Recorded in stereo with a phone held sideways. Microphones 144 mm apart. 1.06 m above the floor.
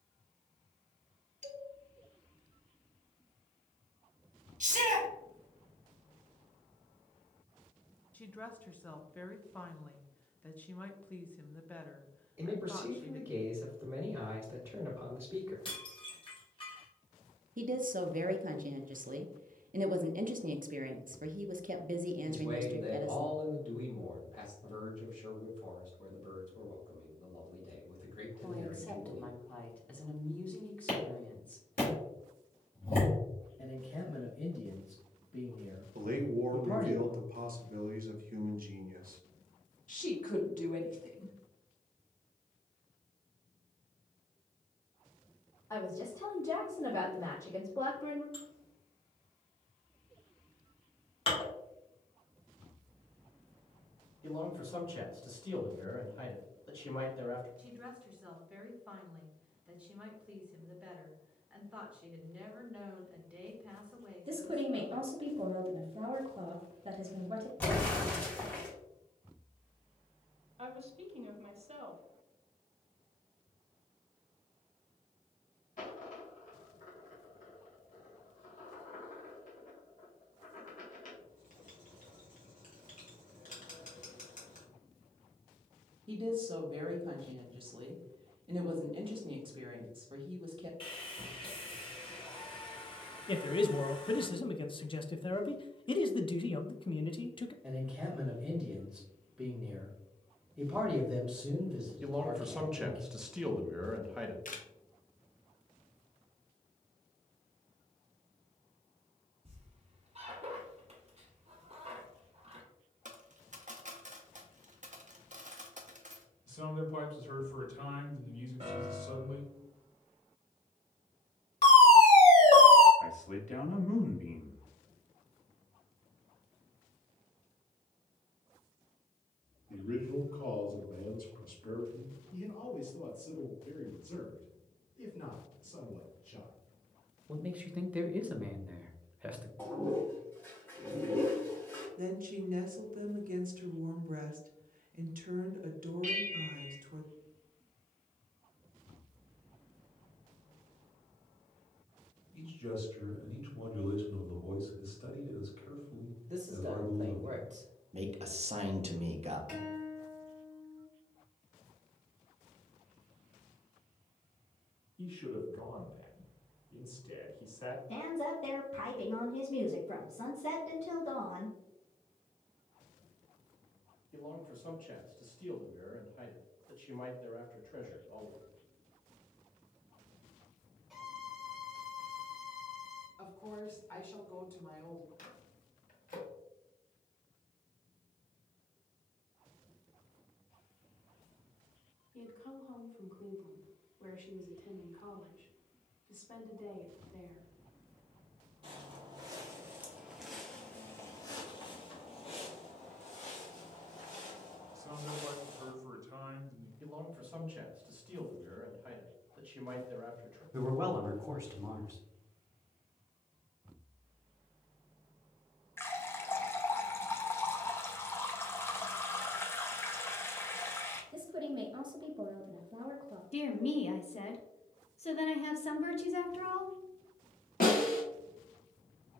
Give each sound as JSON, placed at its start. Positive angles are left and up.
{"t": 1.4, "sound": "a man speaking", "side_deg": -50, "distance_m": 1.0}
{"t": 4.6, "sound": "a shout", "side_deg": -60, "distance_m": 1.0}
{"t": 8.1, "sound": "a woman speaking", "side_deg": 10, "distance_m": 0.6}
{"t": 12.4, "sound": "a man speaking", "side_deg": -15, "distance_m": 2.0}
{"t": 15.7, "sound": "dishes clattering", "side_deg": 35, "distance_m": 1.1}
{"t": 17.6, "sound": "a woman speaking", "side_deg": -70, "distance_m": 0.5}
{"t": 22.3, "sound": "a man speaking", "side_deg": 60, "distance_m": 2.0}
{"t": 28.4, "sound": "a woman speaking", "side_deg": 10, "distance_m": 1.1}
{"t": 30.9, "sound": "a clap", "side_deg": 80, "distance_m": 2.0}
{"t": 33.6, "sound": "a man speaking", "side_deg": 55, "distance_m": 0.9}
{"t": 36.0, "sound": "a man speaking", "side_deg": -80, "distance_m": 0.8}
{"t": 39.9, "sound": "a woman speaking", "side_deg": 65, "distance_m": 1.3}
{"t": 45.7, "sound": "a woman speaking", "side_deg": 20, "distance_m": 1.6}
{"t": 48.3, "sound": "dishes clattering", "side_deg": 40, "distance_m": 1.5}
{"t": 54.2, "sound": "a man speaking", "side_deg": 40, "distance_m": 1.9}
{"t": 57.6, "sound": "a woman speaking", "side_deg": -10, "distance_m": 1.3}
{"t": 64.3, "sound": "a woman speaking", "side_deg": -40, "distance_m": 1.1}
{"t": 67.6, "sound": "an explosion", "side_deg": 10, "distance_m": 1.6}
{"t": 70.6, "sound": "a woman speaking", "side_deg": -45, "distance_m": 0.9}
{"t": 75.8, "sound": "a dropped coin", "side_deg": 65, "distance_m": 1.7}
{"t": 81.2, "sound": "writing", "side_deg": 60, "distance_m": 1.6}
{"t": 86.1, "sound": "a woman speaking", "side_deg": -35, "distance_m": 1.2}
{"t": 90.8, "sound": "sawing", "side_deg": 35, "distance_m": 1.1}
{"t": 93.3, "sound": "a man speaking", "side_deg": 35, "distance_m": 0.5}
{"t": 97.6, "sound": "a man speaking", "side_deg": -5, "distance_m": 1.6}
{"t": 102.0, "sound": "a man speaking", "side_deg": -5, "distance_m": 0.7}
{"t": 104.5, "sound": "a camera shutter", "side_deg": 65, "distance_m": 0.6}
{"t": 109.5, "sound": "a squeak", "side_deg": -45, "distance_m": 1.4}
{"t": 113.0, "sound": "a dropped coin", "side_deg": -60, "distance_m": 0.7}
{"t": 116.5, "sound": "a man speaking", "side_deg": 60, "distance_m": 1.7}
{"t": 118.6, "sound": "a piano", "side_deg": -40, "distance_m": 1.1}
{"t": 121.6, "sound": "a fire alarm", "side_deg": 55, "distance_m": 1.7}
{"t": 123.0, "sound": "a man speaking", "side_deg": 55, "distance_m": 1.1}
{"t": 129.7, "sound": "a man speaking", "side_deg": 80, "distance_m": 1.5}
{"t": 132.3, "sound": "a man speaking", "side_deg": 65, "distance_m": 2.0}
{"t": 137.3, "sound": "a man speaking", "side_deg": -10, "distance_m": 0.6}
{"t": 139.6, "sound": "a toilet flushing", "side_deg": 15, "distance_m": 1.3}
{"t": 142.0, "sound": "a woman speaking", "side_deg": -70, "distance_m": 0.8}
{"t": 146.0, "sound": "a bell", "side_deg": -60, "distance_m": 0.6}
{"t": 152.3, "sound": "a man speaking", "side_deg": 50, "distance_m": 1.8}
{"t": 156.3, "sound": "a man speaking", "side_deg": -55, "distance_m": 1.3}
{"t": 157.9, "sound": "a man speaking", "side_deg": -45, "distance_m": 0.7}
{"t": 159.5, "sound": "a guitar", "side_deg": -10, "distance_m": 2.0}
{"t": 165.0, "sound": "a man speaking", "side_deg": 40, "distance_m": 1.6}
{"t": 167.9, "sound": "a woman speaking", "side_deg": 50, "distance_m": 0.9}
{"t": 174.1, "sound": "a man speaking", "side_deg": 70, "distance_m": 1.8}
{"t": 180.9, "sound": "a violin", "side_deg": 0, "distance_m": 0.8}
{"t": 183.2, "sound": "a woman speaking", "side_deg": 15, "distance_m": 1.5}
{"t": 185.2, "sound": "a microwave", "side_deg": 70, "distance_m": 1.1}
{"t": 192.1, "sound": "a woman speaking", "side_deg": 65, "distance_m": 2.0}
{"t": 198.6, "sound": "footsteps", "side_deg": -35, "distance_m": 1.4}
{"t": 204.7, "sound": "a man speaking", "side_deg": -20, "distance_m": 0.8}
{"t": 206.8, "sound": "a man speaking", "side_deg": -10, "distance_m": 1.3}
{"t": 210.5, "sound": "a man speaking", "side_deg": -20, "distance_m": 1.0}
{"t": 215.8, "sound": "a running tap", "side_deg": 15, "distance_m": 0.5}
{"t": 221.1, "sound": "a woman speaking", "side_deg": -30, "distance_m": 0.8}
{"t": 223.3, "sound": "a woman speaking", "side_deg": 45, "distance_m": 0.8}
{"t": 227.6, "sound": "a snare drum", "side_deg": 85, "distance_m": 1.9}